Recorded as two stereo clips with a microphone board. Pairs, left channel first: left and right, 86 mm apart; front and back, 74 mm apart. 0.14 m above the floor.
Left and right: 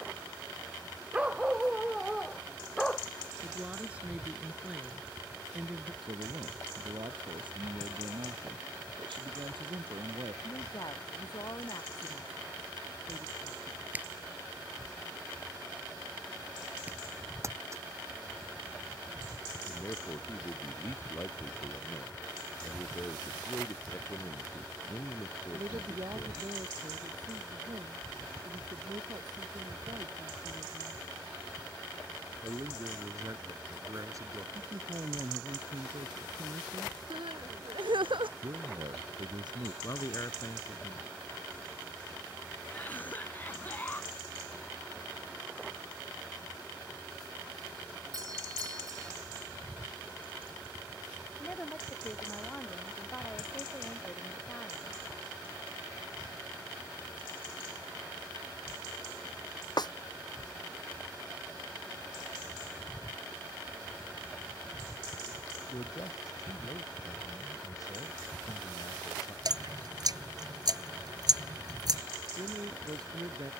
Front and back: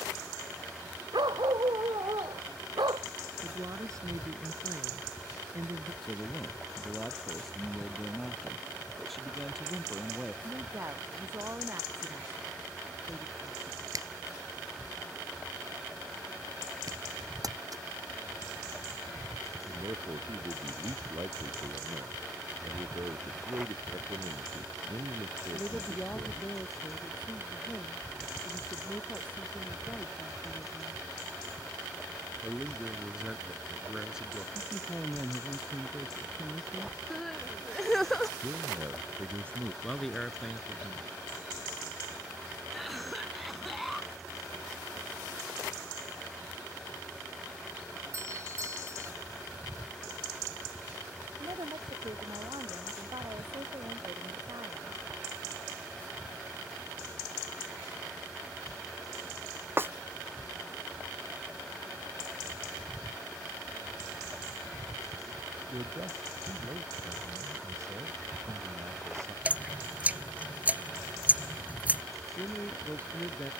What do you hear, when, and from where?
1.1 s a dog barking: 165° right; by 3.1 s 170° left
3.4 s a woman speaking: 160° right
6.0 s a man speaking: 85° right
10.4 s a woman speaking: 125° left
13.9 s a finger snap: 160° right
17.4 s crumpling: 145° right
19.6 s a man speaking: 150° left
25.5 s a woman speaking: 65° right
32.4 s a man speaking: 100° right
34.5 s a man speaking: 85° right
37.1 s crying: 85° right
38.4 s a man speaking: 120° right
39.8 s a man speaking: 80° left
42.7 s a cough: 90° left
48.1 s a doorbell: 135° right
51.4 s a woman speaking: 165° left
59.8 s a snare drum: 120° left
65.7 s a man speaking: 135° left
69.5 s dripping: 115° right
72.3 s a man speaking: 65° right